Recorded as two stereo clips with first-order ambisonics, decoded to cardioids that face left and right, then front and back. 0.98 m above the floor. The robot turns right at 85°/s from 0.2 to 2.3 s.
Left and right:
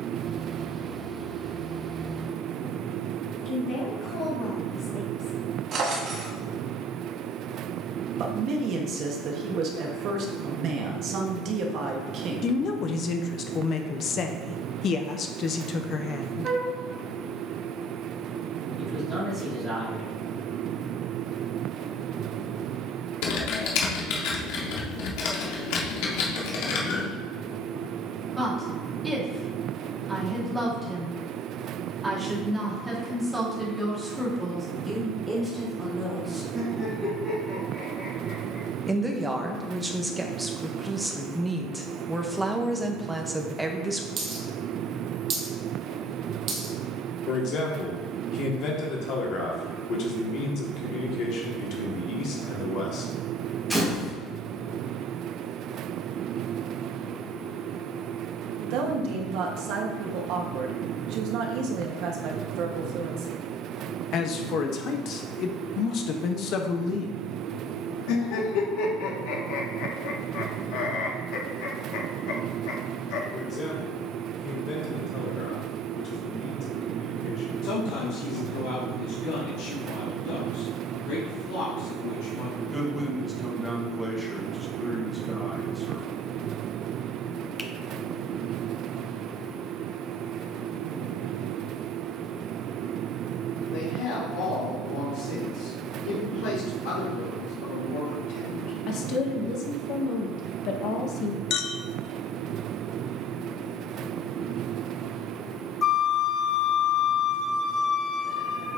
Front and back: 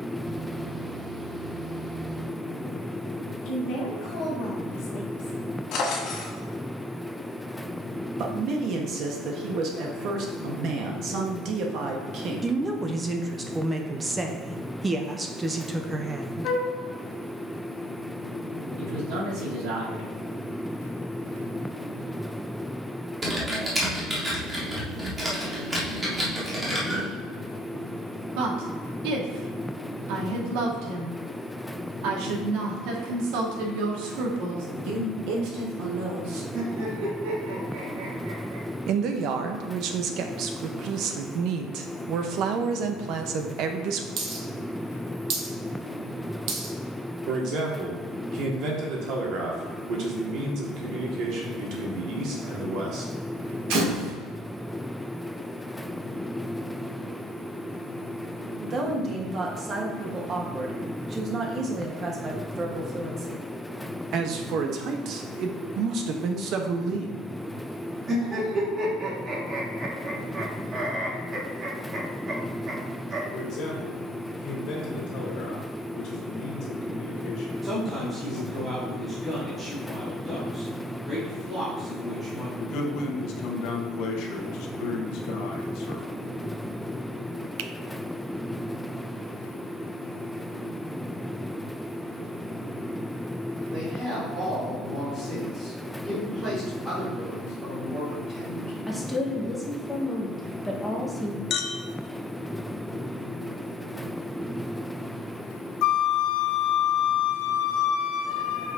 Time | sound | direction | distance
3.5 | a woman speaking | 30° left | 2.5 m
5.7 | a drawer | 40° right | 1.7 m
8.2 | a man speaking | 135° right | 1.1 m
12.4 | a woman speaking | 115° left | 0.6 m
16.4 | a flute | 30° right | 1.2 m
18.8 | a man speaking | straight behind | 2.5 m
23.2 | typing on a keyboard | 105° left | 1.5 m
28.4 | a woman speaking | 170° right | 1.7 m
34.8 | a woman speaking | straight behind | 2.5 m
36.5 | laughter | 170° right | 2.5 m
38.9 | a woman speaking | 170° right | 0.7 m
44.2 | a dropped coin | 145° right | 1.9 m
47.3 | a man speaking | 135° left | 1.8 m
53.7 | a camera shutter | straight behind | 3 m
58.6 | a woman speaking | 115° right | 1.2 m
64.1 | a man speaking | 135° left | 0.9 m
68.1 | laughter | 115° left | 1.7 m
73.3 | a man speaking | 35° left | 2 m
77.6 | a man speaking | 95° left | 2.5 m
82.6 | a man speaking | 5° right | 1.1 m
87.6 | a finger snap | 175° left | 0.5 m
93.7 | a man speaking | 100° left | 2.5 m
98.9 | a woman speaking | 85° left | 1.1 m
101.5 | a clink | 50° left | 0.6 m
105.8 | a flute | 25° left | 0.8 m